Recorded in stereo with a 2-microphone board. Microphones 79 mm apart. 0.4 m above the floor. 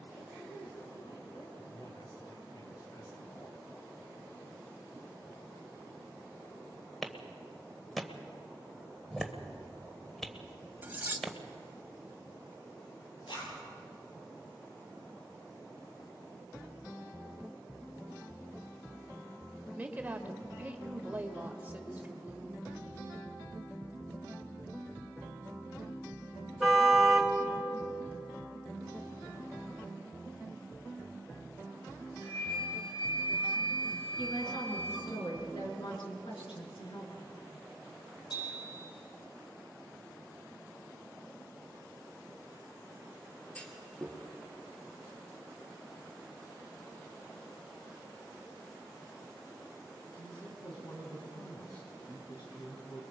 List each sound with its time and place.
0.1 s a woman speaking: 65° left (ahead or behind), 5 m; by 1.5 s 55° left (ahead or behind), 5.5 m
1.6 s a man speaking: 50° left (ahead or behind), 2.5 m
7.0 s a clap: 5° left (ahead or behind), 1.5 m
10.8 s cutlery clinking: 25° right (ahead or behind), 1.1 m
13.3 s a zipper: 75° left (ahead or behind), 5.5 m
19.8 s a woman speaking: 20° right (ahead or behind), 1.6 m
26.6 s a car horn: centre (ahead or behind), 2.5 m
32.2 s a flute: 75° left (ahead or behind), 4.5 m
34.2 s a woman speaking: 80° left, 5.5 m
38.3 s a bicycle bell: 75° left (ahead or behind), 8 m
43.5 s a clunk: 15° left (ahead or behind), 2.5 m
50.1 s a man speaking: 65° left (ahead or behind), 3.5 m